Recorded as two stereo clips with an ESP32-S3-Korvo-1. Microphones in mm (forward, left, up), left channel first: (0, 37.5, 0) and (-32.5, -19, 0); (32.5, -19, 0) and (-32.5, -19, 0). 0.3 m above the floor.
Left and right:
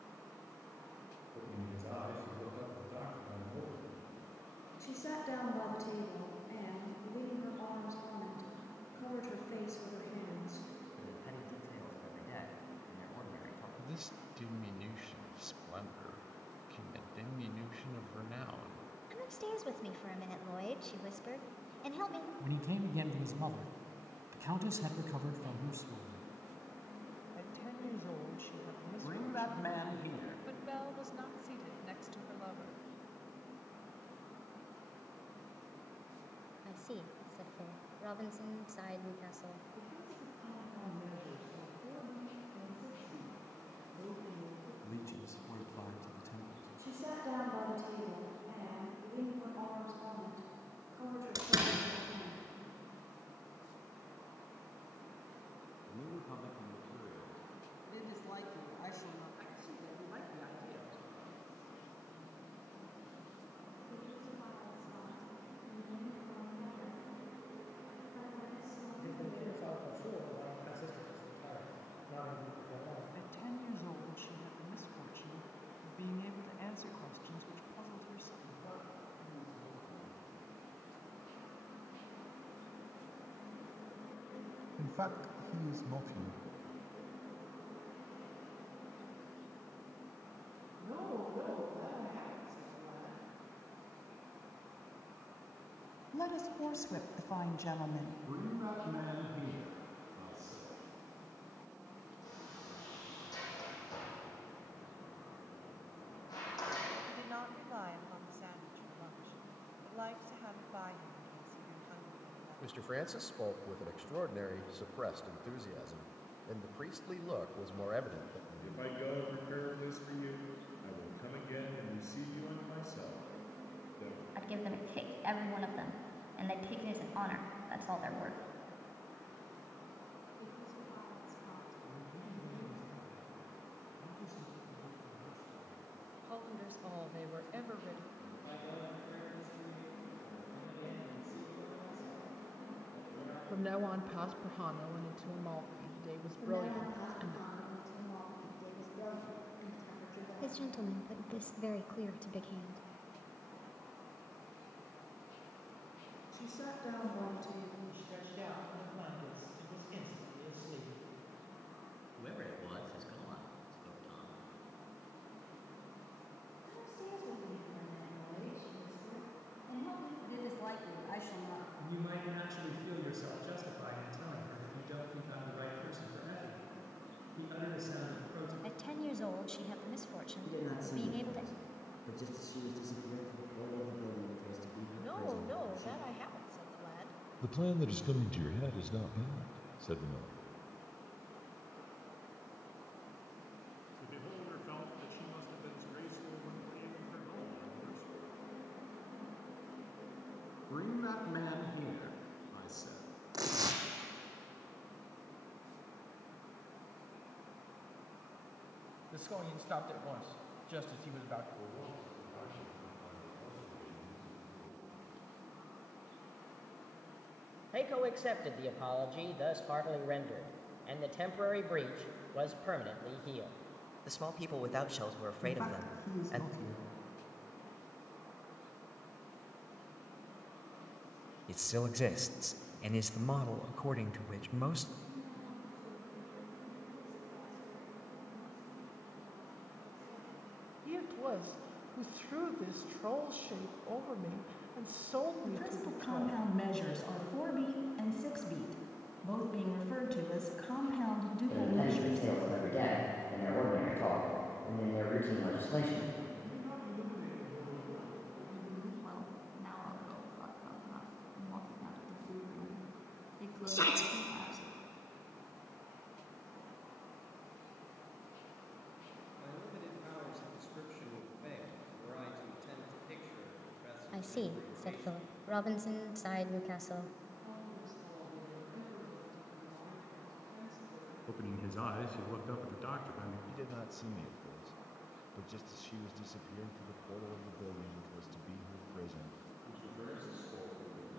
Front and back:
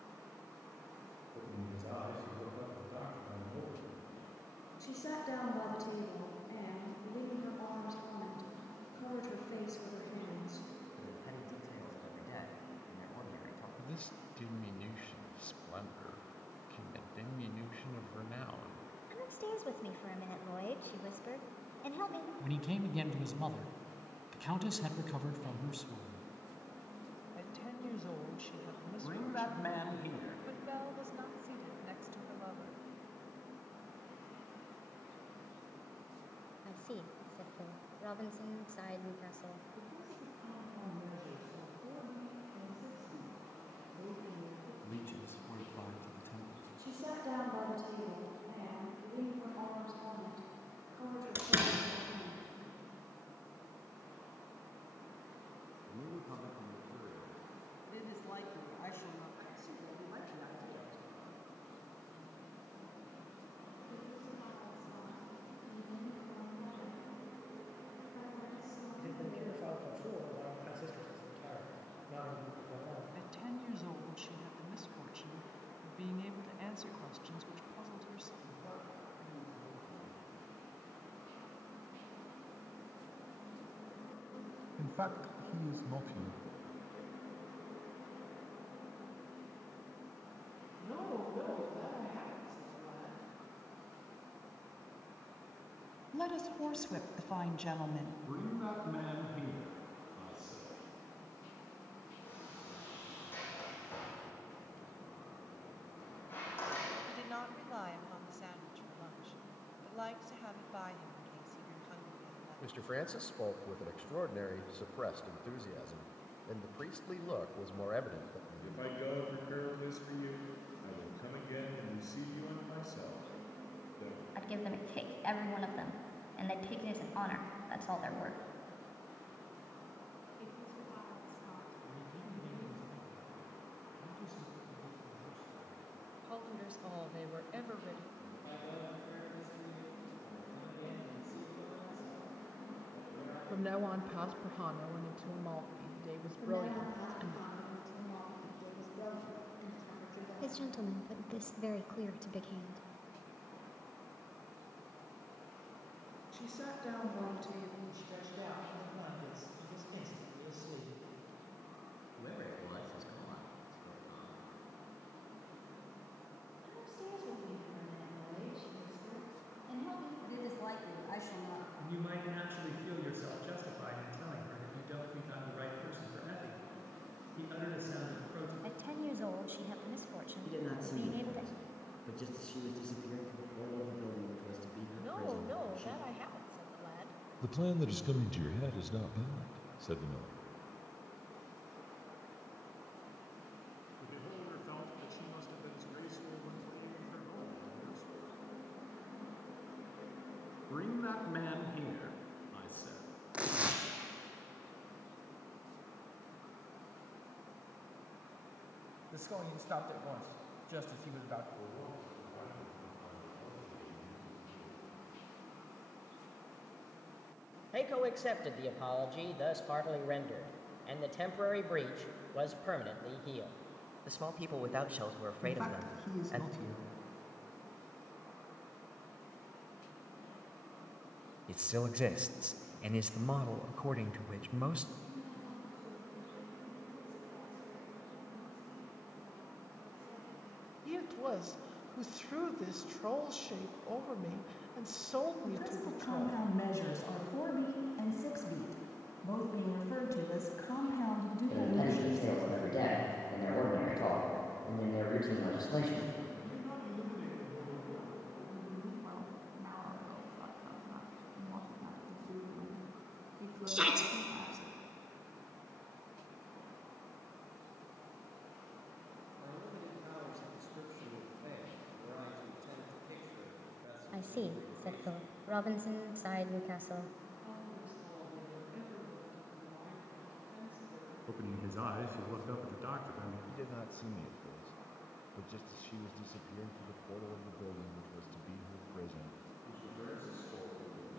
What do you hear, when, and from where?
1.4 s a man speaking: 160° right, 7 m
4.8 s a woman speaking: 25° left, 5 m
11.0 s a man speaking: 15° left, 2.5 m
13.8 s a man speaking: 45° right, 0.9 m
19.1 s a woman speaking: 15° right, 1.4 m
22.4 s a man speaking: 95° right, 1.6 m
27.4 s a woman speaking: 60° left, 1.2 m
29.0 s a man speaking: 40° left, 2 m
30.5 s a woman speaking: 160° left, 1.1 m
36.6 s a woman speaking: 50° right, 0.9 m
39.8 s a woman speaking: 175° left, 4 m
44.8 s a man speaking: 40° left, 2.5 m
46.8 s a woman speaking: 160° right, 8.5 m
51.4 s a door slam: 130° right, 3.5 m
55.9 s a man speaking: 130° left, 2 m
57.9 s a woman speaking: 45° left, 2 m
59.4 s a man speaking: 170° left, 3.5 m
63.9 s a woman speaking: straight ahead, 4 m
69.0 s a man speaking: 105° left, 6 m
73.1 s a woman speaking: 105° left, 1.7 m
78.4 s a man speaking: 60° left, 8 m
84.8 s a man speaking: 135° right, 1.4 m
90.8 s a woman speaking: 85° right, 10 m
96.1 s a woman speaking: 75° left, 1.8 m
98.3 s a man speaking: 100° right, 3 m
102.2 s a sliding door: 55° left, 9 m
107.1 s a woman speaking: 95° right, 1.4 m
112.6 s a man speaking: 45° right, 1.1 m
118.5 s a man speaking: 25° left, 4 m
124.3 s a woman speaking: 65° right, 2.5 m
130.4 s a woman speaking: 65° left, 3.5 m
131.8 s a man speaking: 80° left, 4.5 m
136.2 s a woman speaking: 135° right, 1.4 m
138.2 s a man speaking: 30° left, 6.5 m
143.5 s a woman speaking: 165° right, 0.9 m
146.4 s a woman speaking: 25° left, 5.5 m
150.4 s a woman speaking: 45° left, 1.0 m
156.3 s a woman speaking: 85° left, 5 m
157.9 s a man speaking: straight behind, 6.5 m
162.2 s a man speaking: 20° right, 4 m
166.6 s a woman speaking: 100° left, 9 m
170.2 s a woman speaking: 20° left, 2 m
171.8 s a man speaking: 125° right, 5 m
178.6 s a woman speaking: 135° left, 1.6 m
180.4 s a man speaking: 75° left, 4 m
185.0 s a woman speaking: 125° left, 1.4 m
187.4 s a man speaking: 85° left, 0.9 m
194.0 s a man speaking: 15° left, 3 m
200.7 s a man speaking: 60° left, 3 m
203.3 s tearing paper: 110° right, 2.5 m
209.1 s a man speaking: straight behind, 1.3 m
211.5 s a man speaking: 15° right, 9 m
217.7 s a man speaking: 85° right, 1.1 m
224.1 s a man speaking: 155° left, 1.1 m
225.4 s a man speaking: 95° left, 3 m
231.5 s a man speaking: 150° left, 0.9 m
235.0 s a woman speaking: 110° right, 5.5 m
240.8 s a woman speaking: 105° right, 1.1 m
245.5 s a woman speaking: 20° right, 2.0 m
251.5 s a man speaking: 5° left, 9 m
256.4 s a man speaking: 85° right, 10 m
259.0 s a woman speaking: 150° left, 3.5 m
263.7 s a shout: 100° left, 3 m
269.4 s a man speaking: 155° left, 5 m
274.1 s a woman speaking: 145° left, 1.0 m
277.4 s a woman speaking: 115° right, 6.5 m
281.3 s a man speaking: 130° left, 3 m
283.5 s a man speaking: 30° right, 0.9 m
289.6 s a man speaking: 60° right, 7.5 m